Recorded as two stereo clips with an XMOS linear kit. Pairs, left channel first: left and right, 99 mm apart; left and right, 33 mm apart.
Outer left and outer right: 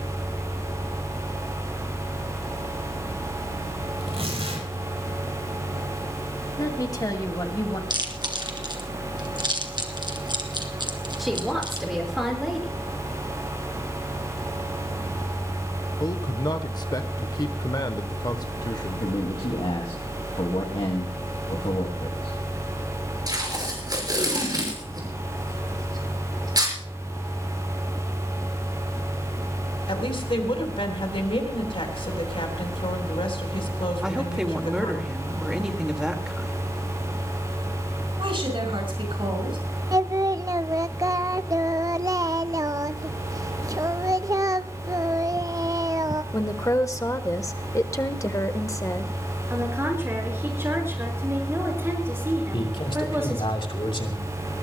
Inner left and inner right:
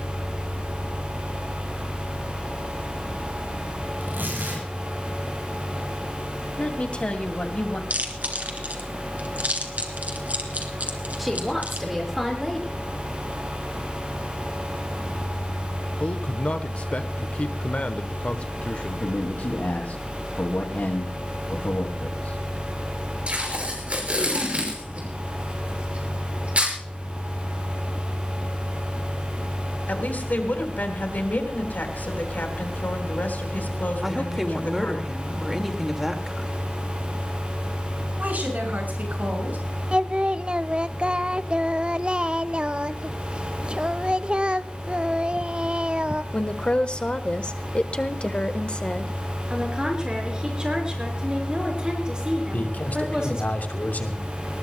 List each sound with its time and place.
4.0 s tearing paper: 80° right, 9 m
6.6 s a woman speaking: 40° left (ahead or behind), 2.5 m
7.9 s chewing: 50° right (ahead or behind), 1.9 m
11.2 s a woman speaking: 5° right (ahead or behind), 5.5 m
16.0 s a man speaking: 45° left (ahead or behind), 1.0 m
19.0 s a man speaking: 70° left (ahead or behind), 2.5 m
23.3 s tape being pulled: 40° right (ahead or behind), 6 m
29.9 s a woman speaking: 65° left (ahead or behind), 3.5 m
34.0 s a woman speaking: 5° right (ahead or behind), 1.6 m
38.2 s a woman speaking: 60° right (ahead or behind), 6 m
39.9 s singing: 35° right (ahead or behind), 0.5 m
46.3 s a woman speaking: 35° left (ahead or behind), 1.2 m
49.5 s a woman speaking: 25° right (ahead or behind), 5.5 m
52.5 s a man speaking: 60° left (ahead or behind), 2.5 m